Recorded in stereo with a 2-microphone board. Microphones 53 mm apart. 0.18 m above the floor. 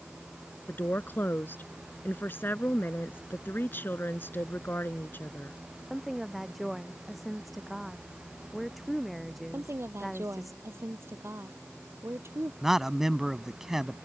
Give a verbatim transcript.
The door closed, and for several minutes the three children stood regarding each other. Something of that joy ascends to God, where true marriage is. Something of that, that joy ascends to God, where true... Not a member of the cabinet.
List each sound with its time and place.
0.7 s a woman speaking: 40° left (ahead or behind)
5.9 s a woman speaking: centre (ahead or behind)
9.5 s a woman speaking: 50° right (ahead or behind)
12.6 s a man speaking: 10° right (ahead or behind)